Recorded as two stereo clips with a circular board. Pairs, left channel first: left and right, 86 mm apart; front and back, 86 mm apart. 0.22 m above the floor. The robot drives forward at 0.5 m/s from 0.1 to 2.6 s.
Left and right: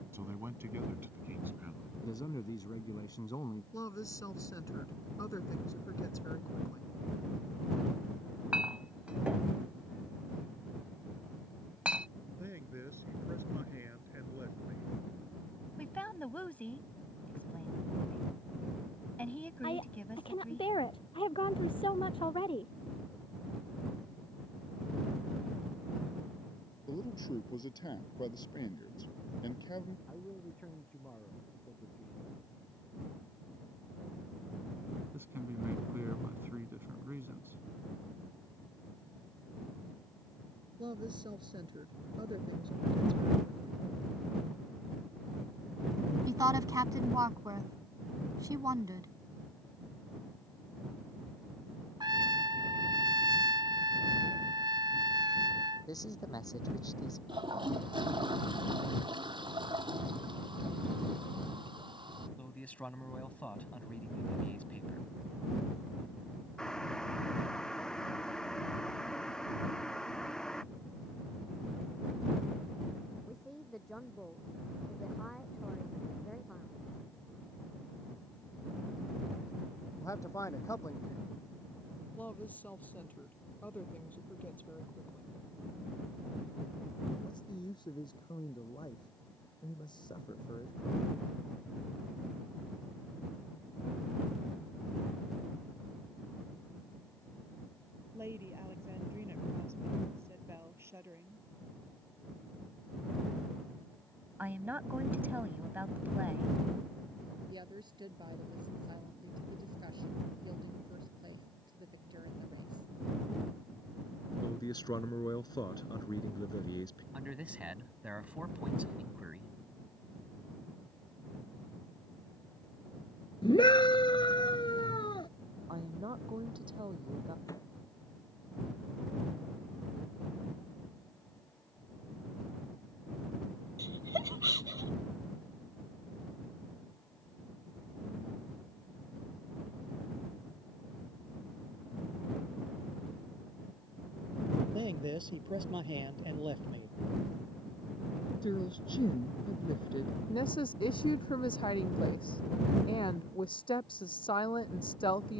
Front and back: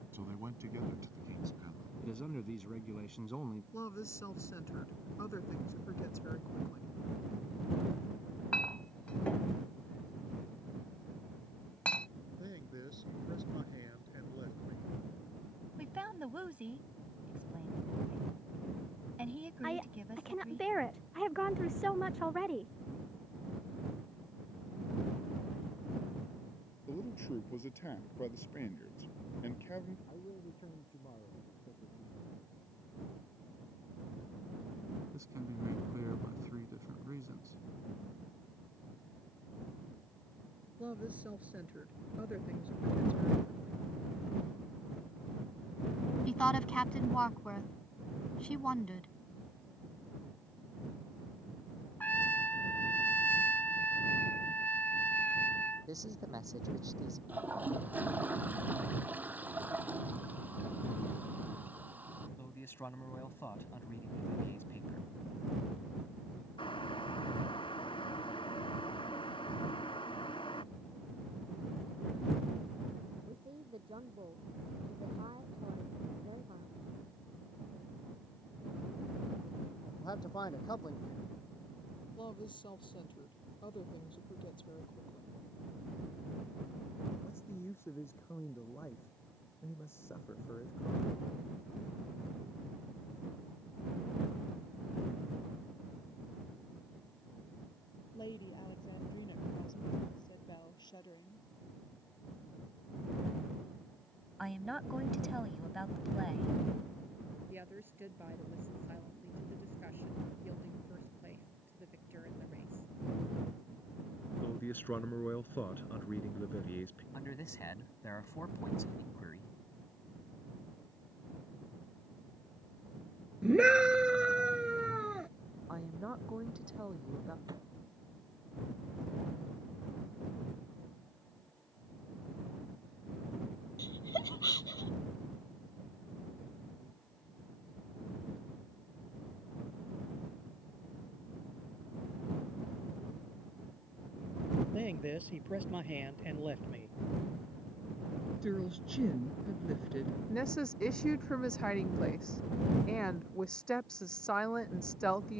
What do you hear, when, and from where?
0.1 s a man speaking: 130° right; by 1.9 s 155° right
2.0 s a man speaking: 75° left; by 3.6 s 85° left
3.7 s a woman speaking: 50° left
8.5 s a clink: 45° right
12.4 s a man speaking: 145° right
15.8 s a woman speaking: 130° left
19.6 s a woman speaking: 90° left
26.9 s a man speaking: 60° left
30.1 s a man speaking: 15° left
35.1 s a man speaking: 145° right
40.8 s a woman speaking: 105° right
46.3 s a woman speaking: 75° right
52.0 s a trumpet: 65° right
55.9 s a man speaking: 135° left
57.3 s a toilet flushing: 110° right
62.4 s a man speaking: 30° left
66.6 s boiling: 10° left
73.3 s a woman speaking: straight behind
80.0 s a man speaking: 40° left
82.2 s a woman speaking: 20° left
87.2 s a man speaking: 60° left
98.1 s a woman speaking: 30° right
104.4 s a woman speaking: 90° right
107.5 s a woman speaking: 115° right
114.4 s a man speaking: 65° left
117.1 s a man speaking: 25° right
123.4 s a scream: 100° left
125.7 s a woman speaking: 100° right
127.5 s a microwave: 140° left
133.8 s laughter: 45° right
144.7 s a man speaking: 110° right
148.4 s a woman speaking: 95° left
150.3 s a woman speaking: 80° left